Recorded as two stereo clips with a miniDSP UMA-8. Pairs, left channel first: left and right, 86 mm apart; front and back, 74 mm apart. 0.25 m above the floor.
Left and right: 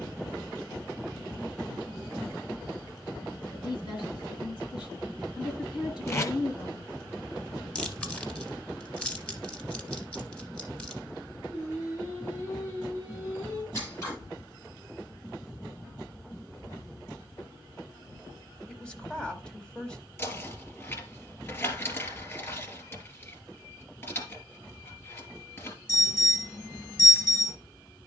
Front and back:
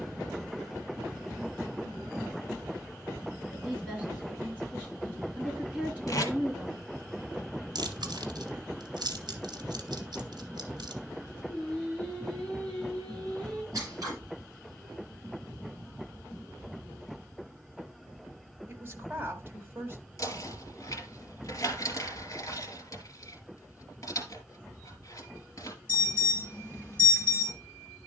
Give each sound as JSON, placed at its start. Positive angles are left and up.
{"t": 3.5, "sound": "a woman speaking", "azimuth_deg": 110, "distance_m": 4.0}
{"t": 6.1, "sound": "tape being pulled", "azimuth_deg": 35, "distance_m": 1.4}
{"t": 7.8, "sound": "chewing", "azimuth_deg": 170, "distance_m": 1.1}
{"t": 11.4, "sound": "singing", "azimuth_deg": 140, "distance_m": 5.0}
{"t": 13.7, "sound": "scissors", "azimuth_deg": 140, "distance_m": 4.5}
{"t": 18.7, "sound": "a woman speaking", "azimuth_deg": 160, "distance_m": 1.1}
{"t": 20.2, "sound": "knocking", "azimuth_deg": 35, "distance_m": 2.5}
{"t": 25.9, "sound": "an alarm", "azimuth_deg": 50, "distance_m": 2.5}